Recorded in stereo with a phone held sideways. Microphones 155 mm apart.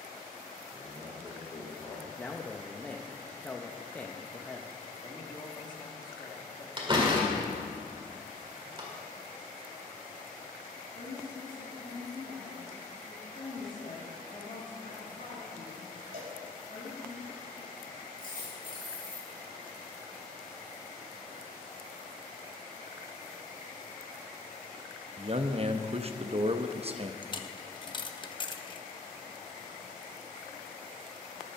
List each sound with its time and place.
0.7 s a man speaking: 25° left (ahead or behind), 2.5 m; by 1.9 s 35° left (ahead or behind), 2 m
2.0 s a man speaking: 5° left (ahead or behind), 0.6 m
5.0 s a man speaking: 30° left (ahead or behind), 1.7 m
6.8 s a door slam: 35° right (ahead or behind), 1.7 m
10.9 s a woman speaking: 65° left (ahead or behind), 3.5 m
16.1 s a cowbell: 75° right (ahead or behind), 1.7 m
18.2 s a dropped coin: 80° left, 4 m
25.2 s a man speaking: 40° right (ahead or behind), 0.6 m
27.2 s a dropped coin: 30° left (ahead or behind), 0.5 m